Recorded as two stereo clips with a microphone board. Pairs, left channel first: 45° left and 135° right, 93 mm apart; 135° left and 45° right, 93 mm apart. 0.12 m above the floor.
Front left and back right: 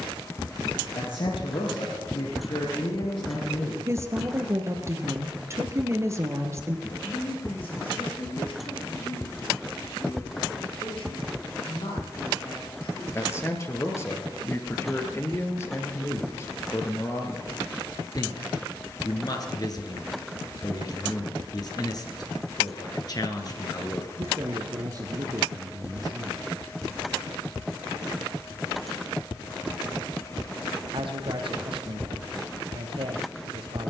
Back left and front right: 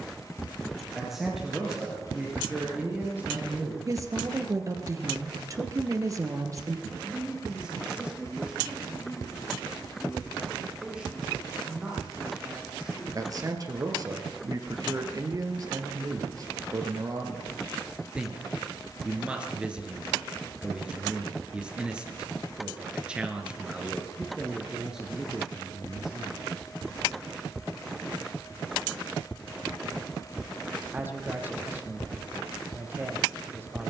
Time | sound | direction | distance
0.9 | a man speaking | 40° left | 4 m
3.9 | a woman speaking | 85° right | 2 m
6.9 | a man speaking | 35° left | 7 m
13.2 | a man speaking | 10° right | 2.5 m
18.1 | a man speaking | 30° left | 2 m
24.2 | a man speaking | 125° right | 1.7 m
30.9 | a man speaking | 115° right | 3.5 m